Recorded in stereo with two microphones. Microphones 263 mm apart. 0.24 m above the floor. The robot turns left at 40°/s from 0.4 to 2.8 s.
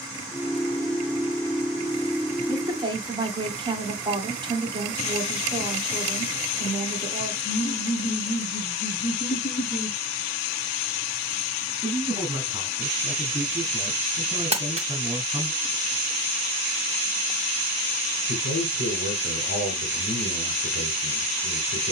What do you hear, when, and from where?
2.5 s a woman speaking: 10° right (ahead or behind), 1.7 m; by 7.3 s 20° right (ahead or behind), 1.7 m
7.5 s laughter: 35° left (ahead or behind), 3.5 m
11.8 s a man speaking: 15° right (ahead or behind), 1.7 m
14.5 s crumpling: 25° right (ahead or behind), 1.5 m
18.3 s a man speaking: 55° left (ahead or behind), 1.8 m